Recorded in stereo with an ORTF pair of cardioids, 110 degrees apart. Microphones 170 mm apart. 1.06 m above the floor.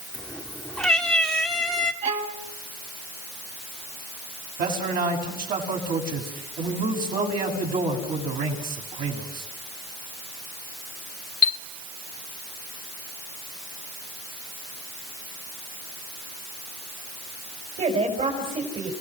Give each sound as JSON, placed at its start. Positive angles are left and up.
{"t": 0.1, "sound": "a cat meowing", "azimuth_deg": 0, "distance_m": 1.5}
{"t": 2.0, "sound": "a violin", "azimuth_deg": -40, "distance_m": 3.0}
{"t": 4.6, "sound": "a man speaking", "azimuth_deg": -60, "distance_m": 7.0}
{"t": 11.4, "sound": "a chime", "azimuth_deg": 60, "distance_m": 0.6}
{"t": 17.8, "sound": "a woman speaking", "azimuth_deg": -45, "distance_m": 5.5}